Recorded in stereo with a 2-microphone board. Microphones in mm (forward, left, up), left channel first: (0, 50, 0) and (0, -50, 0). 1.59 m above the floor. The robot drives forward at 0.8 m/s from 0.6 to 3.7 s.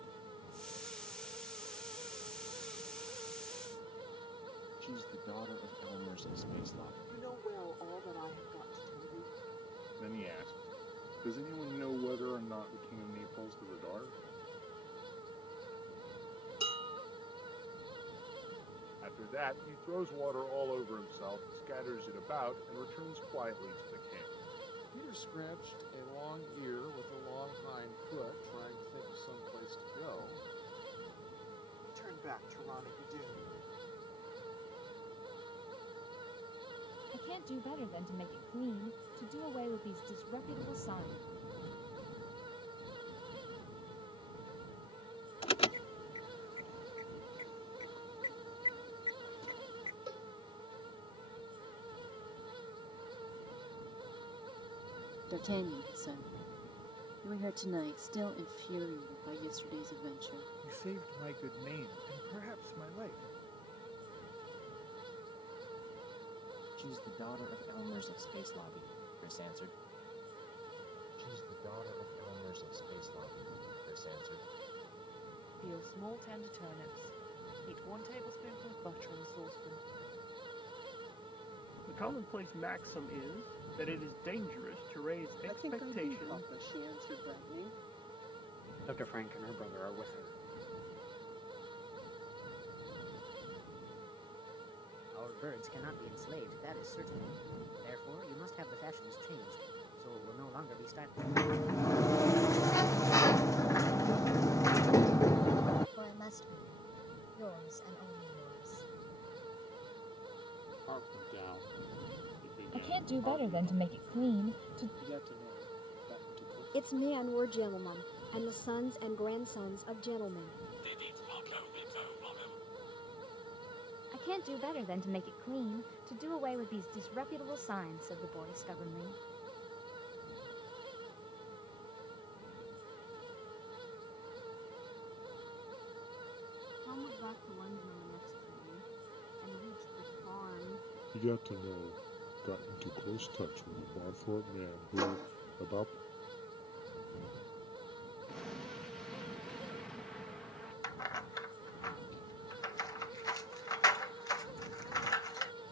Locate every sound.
4.8 s a man speaking: 60° left (ahead or behind)
7.0 s a woman speaking: 35° left (ahead or behind)
10.0 s a man speaking: 10° right (ahead or behind)
16.6 s dishes clattering: 70° right (ahead or behind)
19.0 s a man speaking: 20° right (ahead or behind)
24.9 s a man speaking: 50° left (ahead or behind)
31.9 s a man speaking: 35° right (ahead or behind)
37.1 s a woman speaking: 65° left (ahead or behind)
45.4 s an alarm: 70° left (ahead or behind)
50.1 s a cowbell: 50° right (ahead or behind)
55.3 s a woman speaking: 45° right (ahead or behind)
60.6 s a man speaking: 25° right (ahead or behind)
66.8 s a man speaking: 50° left (ahead or behind)
71.2 s a man speaking: 50° right (ahead or behind)
75.6 s a woman speaking: 15° left (ahead or behind)
81.9 s a man speaking: 20° left (ahead or behind)
85.5 s a woman speaking: 50° right (ahead or behind)
88.9 s a man speaking: 20° left (ahead or behind)
95.1 s a man speaking: 30° right (ahead or behind)
101.2 s a sliding door: 30° left (ahead or behind)
106.0 s a woman speaking: 35° left (ahead or behind)
110.8 s a man speaking: 75° left (ahead or behind)
112.7 s a woman speaking: 60° right (ahead or behind)
115.0 s a man speaking: 70° right (ahead or behind)
116.7 s a woman speaking: 50° left (ahead or behind)
120.8 s whispering: 60° left (ahead or behind)
124.1 s a woman speaking: 10° right (ahead or behind)
136.8 s a woman speaking: 35° left (ahead or behind)
141.1 s a man speaking: 85° left
145.0 s a microwave: 35° right (ahead or behind)
148.3 s an explosion: 5° left (ahead or behind)
150.8 s keys jangling: 35° left (ahead or behind)